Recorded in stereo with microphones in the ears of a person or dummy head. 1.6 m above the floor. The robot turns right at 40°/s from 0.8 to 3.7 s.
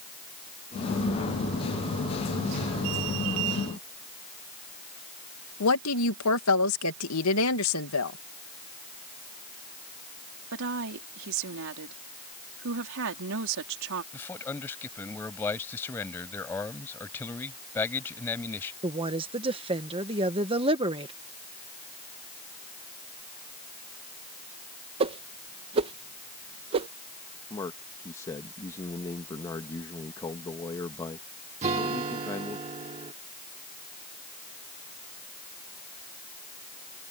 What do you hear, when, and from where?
5.6 s a woman speaking: 75° left (ahead or behind)
10.5 s a woman speaking: 65° right (ahead or behind)
14.1 s a man speaking: 10° left (ahead or behind)
18.8 s a woman speaking: 30° right (ahead or behind)
25.0 s a whoosh: 25° right (ahead or behind)
27.5 s a man speaking: 20° left (ahead or behind)
31.6 s a guitar: 35° right (ahead or behind)